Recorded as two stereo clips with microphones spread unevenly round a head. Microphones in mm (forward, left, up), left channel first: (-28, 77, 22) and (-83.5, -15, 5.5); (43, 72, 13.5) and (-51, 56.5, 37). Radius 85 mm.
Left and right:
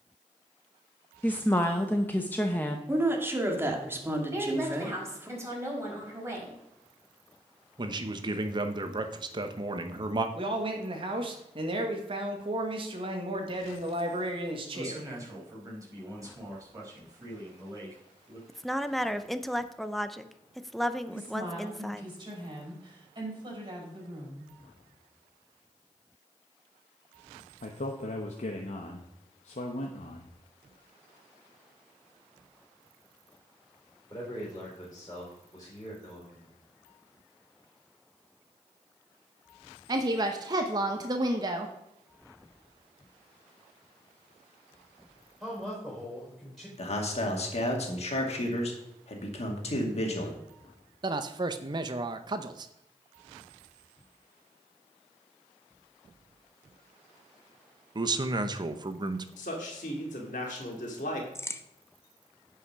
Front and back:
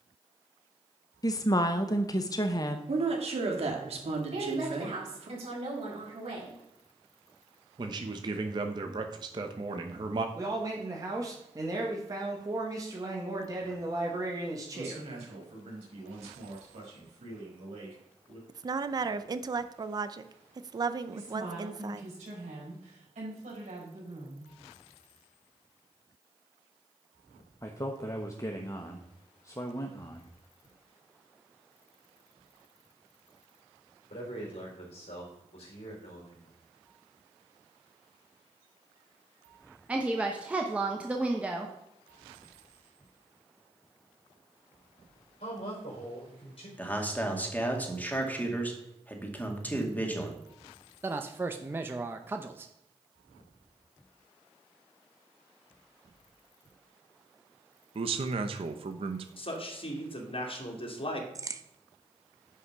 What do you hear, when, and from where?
1.2 s a woman speaking: 20° right, 0.7 m
2.9 s a woman speaking: 170° left, 2.5 m
4.3 s a woman speaking: 175° left, 5 m
7.8 s a man speaking: 120° right, 1.0 m
10.3 s a man speaking: 105° right, 1.6 m
14.7 s a man speaking: straight behind, 5 m
18.5 s a woman speaking: 160° left, 0.6 m
21.1 s a woman speaking: 165° right, 5.5 m
27.6 s a man speaking: 55° left, 1.0 m
34.1 s a man speaking: 10° right, 4 m
39.9 s a woman speaking: 85° right, 0.9 m
45.4 s a man speaking: 30° right, 4 m
46.8 s a man speaking: 80° left, 2.5 m
51.0 s a man speaking: 90° right, 0.6 m
58.0 s a man speaking: 140° right, 0.8 m
59.4 s a man speaking: 30° left, 2 m
61.4 s a crack: 130° left, 0.8 m